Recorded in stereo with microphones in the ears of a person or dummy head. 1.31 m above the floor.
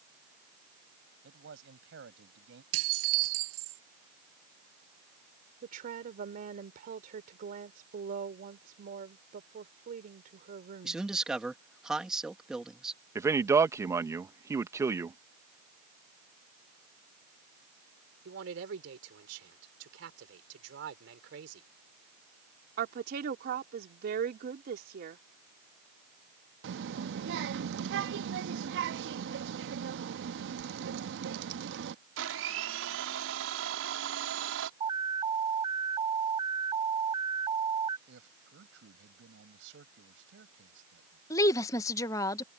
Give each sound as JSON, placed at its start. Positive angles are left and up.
{"t": 1.2, "sound": "a man speaking", "side_deg": -75}
{"t": 2.7, "sound": "dishes clattering", "side_deg": -85}
{"t": 5.6, "sound": "a woman speaking", "side_deg": -55}
{"t": 10.8, "sound": "a man speaking", "side_deg": 0}
{"t": 13.2, "sound": "a man speaking", "side_deg": -20}
{"t": 18.2, "sound": "a man speaking", "side_deg": -70}
{"t": 22.8, "sound": "a woman speaking", "side_deg": -60}
{"t": 26.6, "sound": "a child speaking", "side_deg": -70}
{"t": 32.2, "sound": "a blender", "side_deg": -85}
{"t": 34.8, "sound": "an alarm", "side_deg": -30}
{"t": 38.1, "sound": "a man speaking", "side_deg": -75}
{"t": 41.3, "sound": "a woman speaking", "side_deg": 20}